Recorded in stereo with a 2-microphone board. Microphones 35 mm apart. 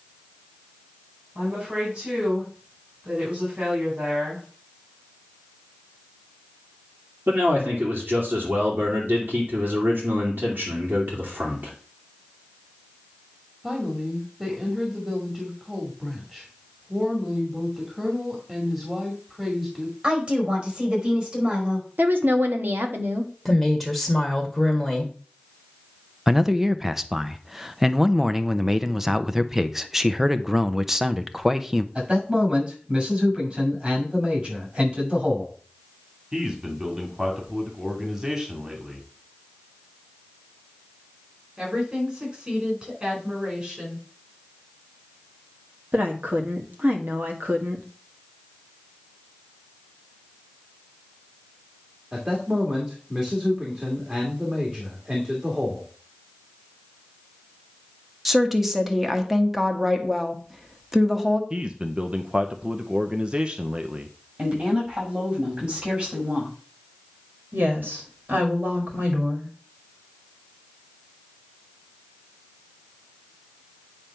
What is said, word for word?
I'm afraid too that it was a failure there. But now I think it was just as well Bernard did keep to his original intention and go to the front. Finally, they entered the village of Cold Branch. Warmly, both the colonel and his wife praised it. I do want to see the Venus de Milo. There was no one in the avenue. The major smiled grimly. Another year passed by, and one morning when the maiden was out with her pigs, she heard a groan which sounded quite human. At that moment, Missus Hoopington and the major entered the hall. He's been building quite a political organization lately. Everything succeeded to admiration. But I couldn't. I know I couldn't. At that moment, Missus Hoopington and the major entered the hall. Certes, said he, I thank God right well. Through the whole... He's been building quite a political organization lately. And Anna Pavlovna can scarcely walk. Yes, I will lock my door.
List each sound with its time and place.
1.4 s a woman speaking: 35° right (ahead or behind), 4.5 m
7.3 s a man speaking: 80° right, 2 m
13.6 s a woman speaking: 20° right (ahead or behind), 2 m
20.0 s a woman speaking: 40° right (ahead or behind), 4.5 m
22.0 s a woman speaking: 75° right (ahead or behind), 1.4 m
23.4 s a woman speaking: 5° right (ahead or behind), 1.6 m
26.3 s a man speaking: 10° right (ahead or behind), 0.6 m
31.9 s a man speaking: 40° right (ahead or behind), 6 m
36.3 s a man speaking: 20° right (ahead or behind), 2.5 m
41.6 s a woman speaking: 30° right (ahead or behind), 5 m
45.9 s a woman speaking: 65° right (ahead or behind), 1.7 m
52.1 s a man speaking: 30° right (ahead or behind), 1.9 m
58.2 s a woman speaking: 10° right (ahead or behind), 1.3 m
61.5 s a man speaking: 30° right (ahead or behind), 0.8 m
64.4 s a woman speaking: 40° right (ahead or behind), 7 m
67.5 s a woman speaking: 75° right (ahead or behind), 2.5 m